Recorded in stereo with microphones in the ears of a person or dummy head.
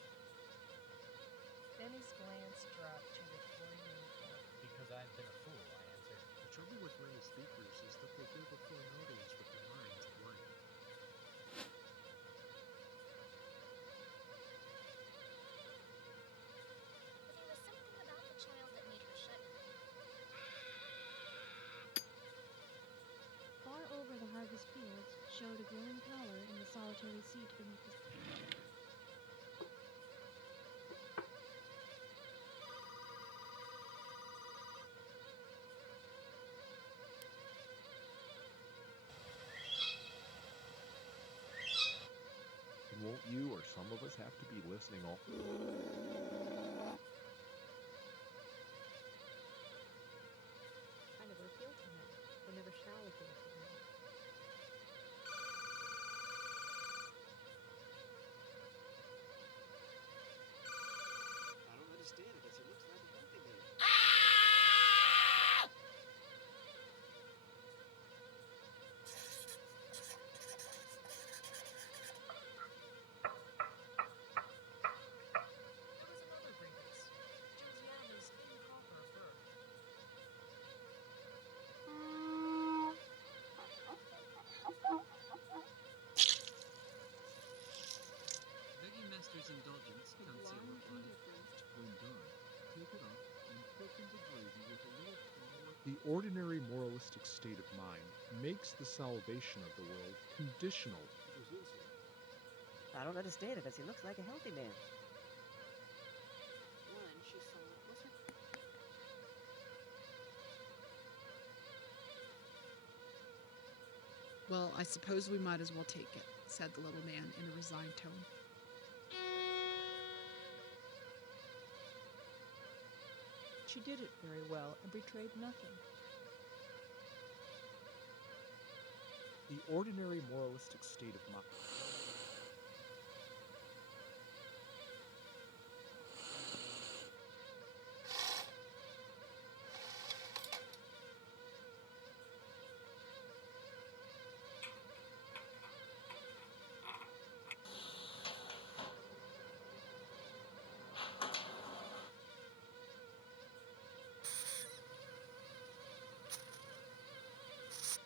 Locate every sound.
1.8 s a woman speaking: 15° right (ahead or behind)
4.5 s a man speaking: centre (ahead or behind)
6.4 s a man speaking: 70° right (ahead or behind)
11.5 s a whoosh: centre (ahead or behind)
17.3 s a woman speaking: 65° right (ahead or behind)
20.3 s a scream: 5° left (ahead or behind)
22.0 s hammering: 60° left (ahead or behind)
23.6 s a woman speaking: 5° left (ahead or behind)
28.1 s a drawer: 45° right (ahead or behind)
29.6 s knocking: 90° left
32.6 s a phone ringing: 80° left
37.2 s a ringtone: 25° right (ahead or behind)
39.1 s a bird: centre (ahead or behind)
42.9 s a man speaking: 15° left (ahead or behind)
45.3 s a scream: 20° left (ahead or behind)
51.2 s a woman speaking: 5° right (ahead or behind)
55.2 s a phone ringing: 80° left
61.6 s a man speaking: 55° right (ahead or behind)
63.8 s a scream: 30° left (ahead or behind)
69.0 s writing: 60° right (ahead or behind)
72.3 s hammering: 65° right (ahead or behind)
76.0 s a woman speaking: 75° left (ahead or behind)
81.9 s a shout: 20° right (ahead or behind)
86.2 s a splash: 40° right (ahead or behind)
88.8 s a man speaking: 85° right
90.2 s a woman speaking: 75° left (ahead or behind)
91.7 s a man speaking: 45° right (ahead or behind)
95.8 s a man speaking: 10° right (ahead or behind)
101.3 s a man speaking: 30° right (ahead or behind)
102.9 s a man speaking: 10° left (ahead or behind)
106.9 s a woman speaking: 85° right
108.3 s a crack: 65° left (ahead or behind)
114.5 s a woman speaking: 45° left (ahead or behind)
119.1 s a violin: 65° left (ahead or behind)
123.7 s a woman speaking: 20° right (ahead or behind)
129.5 s a man speaking: 35° left (ahead or behind)
131.5 s snoring: 20° right (ahead or behind)
138.0 s a rattle: 20° right (ahead or behind)
144.6 s scissors: 10° left (ahead or behind)
147.7 s a sliding door: 25° left (ahead or behind)
154.2 s a hiss: 20° right (ahead or behind)